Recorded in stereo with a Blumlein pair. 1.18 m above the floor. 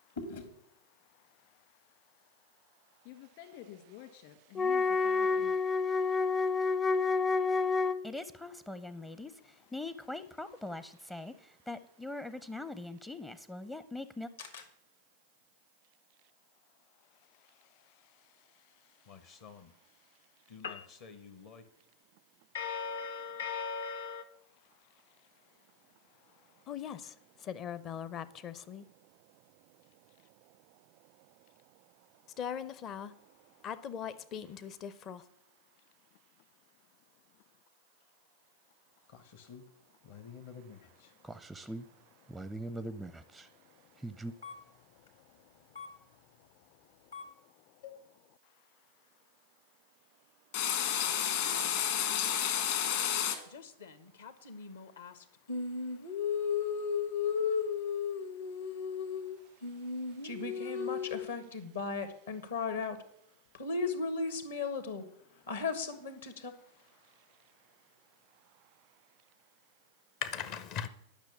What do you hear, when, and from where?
0.2 s chewing: 60° left, 1.9 m
3.0 s a woman speaking: 50° left, 1.9 m
4.5 s a flute: 20° left, 0.6 m
8.0 s a woman speaking: 10° left, 0.6 m
14.4 s a camera shutter: 65° left, 1.5 m
19.1 s a man speaking: 50° left, 1.0 m
20.6 s a piano: 65° left, 0.8 m
22.6 s a bell: 65° left, 1.1 m
26.7 s a woman speaking: 35° left, 0.7 m
32.3 s a woman speaking: 35° left, 0.6 m
39.1 s a man speaking: 50° left, 1.1 m
41.2 s a man speaking: 5° right, 0.5 m
44.4 s a camera shutter: 65° left, 2 m
47.8 s a cowbell: 65° left, 1.5 m
50.5 s frying: 55° left, 1.8 m
53.5 s a woman speaking: 65° left, 1.1 m
55.5 s singing: 65° left, 1.4 m
60.2 s a woman speaking: 65° left, 1.6 m
70.2 s typing on a keyboard: 40° left, 0.7 m